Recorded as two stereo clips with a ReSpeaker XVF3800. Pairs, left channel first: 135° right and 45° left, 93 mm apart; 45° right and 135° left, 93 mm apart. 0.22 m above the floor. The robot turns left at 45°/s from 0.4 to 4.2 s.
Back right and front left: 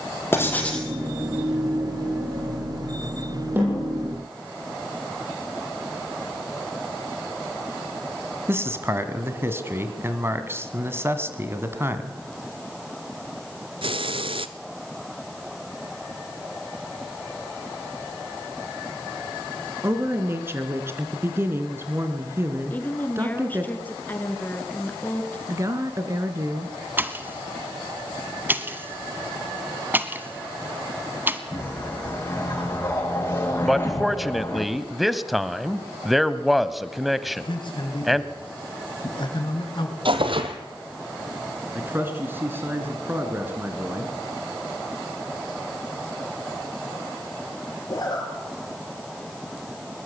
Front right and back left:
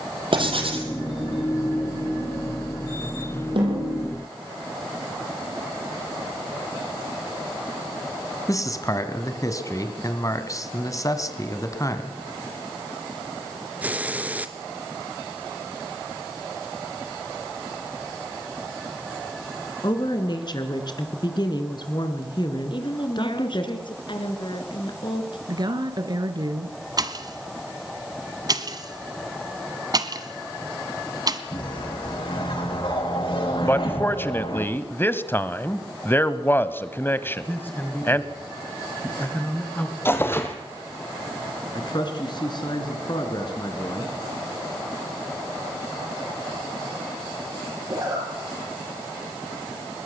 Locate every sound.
0.3 s writing: 160° left, 3.5 m; by 0.9 s 135° left, 3.5 m
3.6 s a snare drum: 115° left, 9.5 m; by 4.0 s 95° left, 9.5 m
8.5 s a man speaking: 10° right, 1.7 m
13.8 s a hiss: 60° left, 1.0 m
19.8 s a woman speaking: 15° right, 2.5 m
22.7 s a woman speaking: 65° right, 3 m
25.5 s a woman speaking: 95° left, 2.5 m
27.0 s a pop: 105° left, 1.4 m
31.5 s a whoosh: 70° right, 8.5 m
33.6 s a man speaking: 40° right, 1.0 m
37.2 s a man speaking: 110° right, 3.5 m
40.0 s tearing paper: 20° left, 1.9 m
41.8 s a man speaking: 20° right, 3.5 m
47.9 s a zipper: 175° right, 5.5 m